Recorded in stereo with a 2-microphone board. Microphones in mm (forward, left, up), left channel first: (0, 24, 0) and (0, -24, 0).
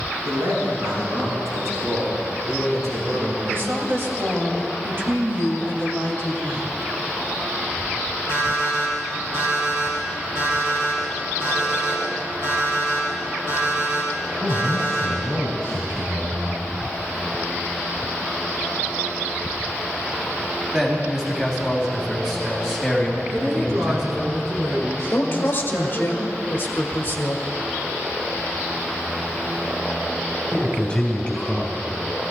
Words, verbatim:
The song is formed between you and the mighty God. Then, Mister Caswell's efforts at staring became intensified. Don't trust him, Jim, whispered Lucille. He continued to cry.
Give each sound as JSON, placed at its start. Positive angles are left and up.
{"t": 0.2, "sound": "a man speaking", "side_deg": -80, "distance_m": 6.5}
{"t": 3.5, "sound": "a woman speaking", "side_deg": -50, "distance_m": 2.0}
{"t": 8.3, "sound": "an alarm clock", "side_deg": -70, "distance_m": 6.5}
{"t": 14.4, "sound": "a man speaking", "side_deg": -55, "distance_m": 3.5}
{"t": 20.7, "sound": "a man speaking", "side_deg": -5, "distance_m": 3.5}
{"t": 23.3, "sound": "a woman speaking", "side_deg": -60, "distance_m": 4.5}
{"t": 25.1, "sound": "a woman speaking", "side_deg": 50, "distance_m": 1.4}
{"t": 30.5, "sound": "a man speaking", "side_deg": 15, "distance_m": 3.5}